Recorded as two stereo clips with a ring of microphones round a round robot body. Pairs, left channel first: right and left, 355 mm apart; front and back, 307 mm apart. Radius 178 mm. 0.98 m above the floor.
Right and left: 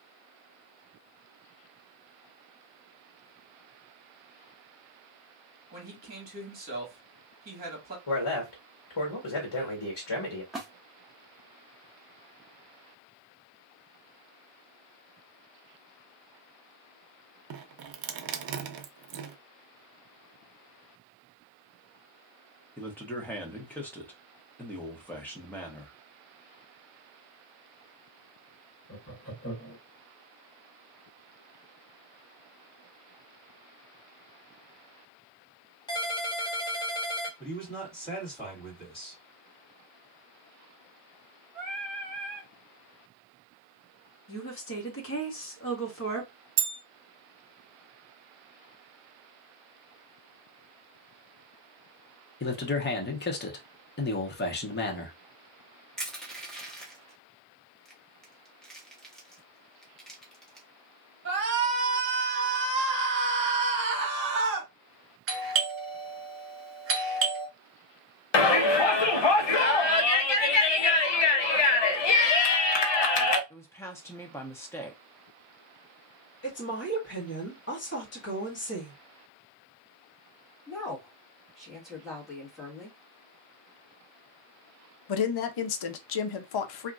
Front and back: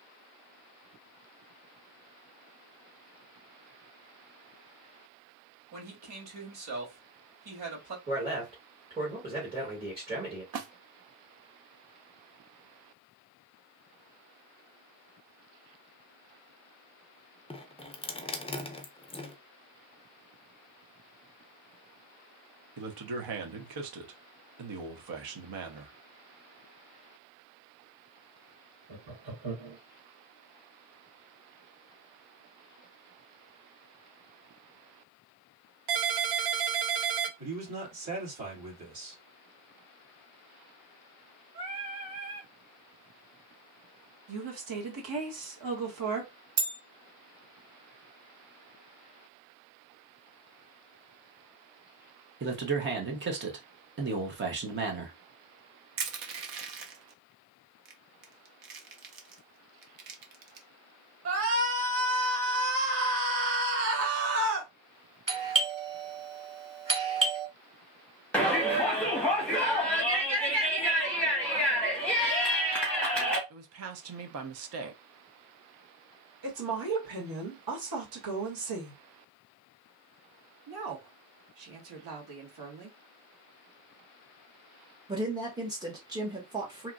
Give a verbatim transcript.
When he came to himself, he had a ple- Where I left, toward what was evidently the extremity of... He lifted her hand and kissed it in the old-fashioned manner. But he was not satisfied with this. You have stated the case, Oglethorpe. He lifted her hand and kissed it in the old-fashioned manner. To me by mistake. It's my opinion. I'll start to go and see. No, she answered loudly and firmly. But in that instant, Jim had fought free.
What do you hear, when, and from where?
5.7 s a man speaking: 155° left, 1.8 m
8.1 s a man speaking: 105° right, 1.3 m
10.5 s a splash: straight behind, 0.7 m
17.5 s dripping: 70° left, 0.6 m
22.8 s a man speaking: 175° right, 0.9 m
28.9 s laughter: 150° right, 1.6 m
35.9 s a ringtone: 170° right, 0.7 m
37.4 s a man speaking: 175° right, 2 m
41.5 s singing: straight behind, 2.0 m
44.3 s a woman speaking: 145° right, 1.3 m
46.6 s a bell: 150° left, 1.6 m
52.4 s a man speaking: 140° right, 0.7 m
56.0 s crushing: straight behind, 0.7 m
61.2 s a shout: 145° left, 1.4 m
65.3 s a doorbell: 120° left, 1.5 m
68.3 s a shout: 85° right, 0.9 m
73.5 s a woman speaking: 170° right, 0.6 m
76.4 s a woman speaking: 150° right, 1.5 m
80.7 s a woman speaking: straight behind, 1.6 m
85.1 s a woman speaking: 100° right, 0.6 m